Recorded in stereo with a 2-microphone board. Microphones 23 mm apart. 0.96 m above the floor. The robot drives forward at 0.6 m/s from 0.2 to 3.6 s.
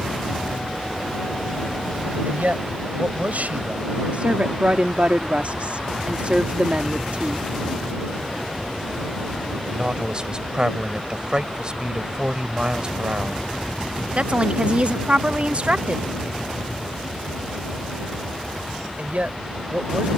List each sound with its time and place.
2.2 s a man speaking: 85° right
4.1 s a woman speaking: 55° right (ahead or behind)
9.7 s a man speaking: 40° right (ahead or behind)
14.2 s a woman speaking: 55° right (ahead or behind)
19.0 s a man speaking: 70° right (ahead or behind)